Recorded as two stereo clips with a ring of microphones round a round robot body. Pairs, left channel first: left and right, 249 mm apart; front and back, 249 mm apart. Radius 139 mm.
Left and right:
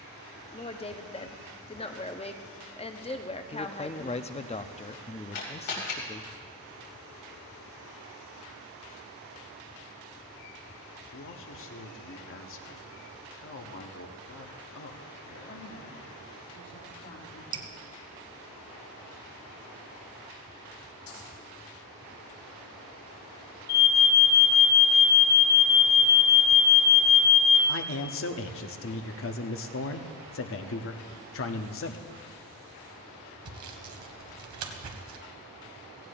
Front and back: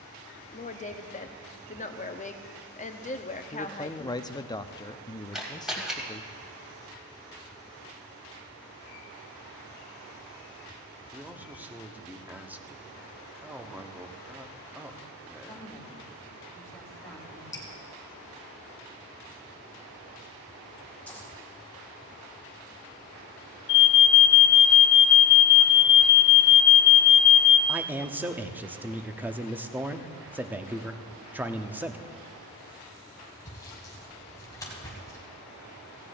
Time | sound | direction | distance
0.5 | a woman speaking | 40° left | 0.8 m
3.5 | a man speaking | 55° left | 0.6 m
5.3 | a camera shutter | 90° left | 3 m
11.1 | a man speaking | 100° left | 1.1 m
15.5 | a woman speaking | 80° left | 2.5 m
17.5 | dripping | 80° right | 1.3 m
21.1 | a dropped coin | 85° left | 4.5 m
23.7 | an alarm | 45° left | 1.5 m
27.7 | a man speaking | 100° left | 0.9 m
33.5 | sawing | 80° right | 1.4 m